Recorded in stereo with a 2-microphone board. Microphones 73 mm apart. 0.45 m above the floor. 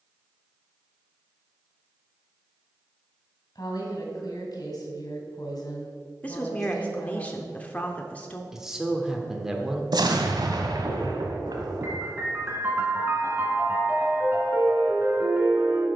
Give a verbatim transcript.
Polly had a clear case of uric poison. This was mere Molybdenum exclamation in the dioxide. froth of the storm. It so happened that one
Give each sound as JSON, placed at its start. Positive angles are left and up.
{"t": 3.5, "sound": "a woman speaking", "side_deg": 60, "distance_m": 2.5}
{"t": 6.2, "sound": "a woman speaking", "side_deg": 20, "distance_m": 0.7}
{"t": 8.5, "sound": "a man speaking", "side_deg": -5, "distance_m": 1.2}
{"t": 9.9, "sound": "an explosion", "side_deg": -80, "distance_m": 1.2}
{"t": 11.8, "sound": "a piano", "side_deg": -30, "distance_m": 1.4}